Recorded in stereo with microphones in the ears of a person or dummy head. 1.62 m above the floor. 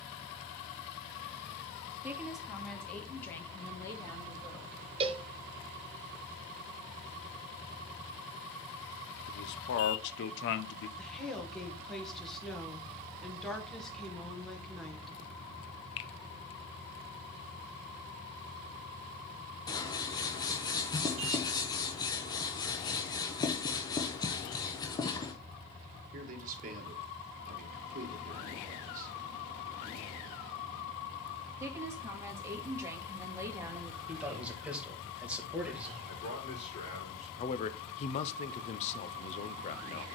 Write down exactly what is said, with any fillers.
Dick and his comrades ate and drank and then lay down a little. The spark still trying to be... The hail gave place to snow, and darkness came on like night. Here they disbanded, having completed their missions. Dick and his comrades ate and drank and then lay down in the... He thought it was a pistol and supported his... I brought his straps. However, he must think of himself and his own craft now.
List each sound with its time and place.
2.0 s a woman speaking: 15° right (ahead or behind), 0.8 m; by 4.7 s 20° left (ahead or behind), 2.5 m
5.0 s a cowbell: 30° right (ahead or behind), 0.6 m
9.3 s a man speaking: 65° left (ahead or behind), 0.9 m
11.0 s a woman speaking: centre (ahead or behind), 1.7 m
16.0 s a finger snap: 30° left (ahead or behind), 0.5 m
19.7 s scissors: 20° left (ahead or behind), 0.8 m
26.1 s a man speaking: 45° right (ahead or behind), 1.5 m
31.6 s a woman speaking: 15° right (ahead or behind), 2 m
34.1 s a man speaking: 5° right (ahead or behind), 2.0 m
36.1 s a man speaking: 45° left (ahead or behind), 4.5 m
37.4 s a man speaking: 40° left (ahead or behind), 0.7 m